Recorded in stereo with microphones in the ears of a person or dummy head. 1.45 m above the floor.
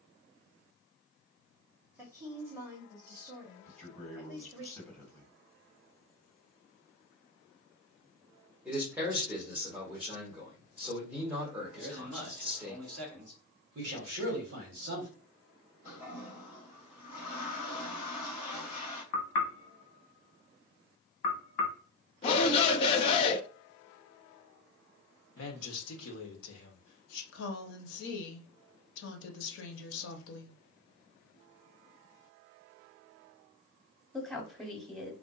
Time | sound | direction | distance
2.0 | a woman speaking | 10° right (ahead or behind) | 1.1 m
3.6 | a man speaking | 10° left (ahead or behind) | 1.7 m
8.7 | a man speaking | 10° right (ahead or behind) | 1.0 m
11.8 | a man speaking | 5° left (ahead or behind) | 1.0 m
13.8 | a man speaking | 65° right (ahead or behind) | 0.9 m
15.8 | a toilet flushing | 35° left (ahead or behind) | 1.4 m
19.1 | knocking | 60° left (ahead or behind) | 1.0 m
22.2 | a shout | 35° left (ahead or behind) | 0.6 m
25.4 | a man speaking | 70° left (ahead or behind) | 0.8 m
27.3 | a woman speaking | 85° left | 0.8 m
34.1 | a woman speaking | 5° left (ahead or behind) | 0.8 m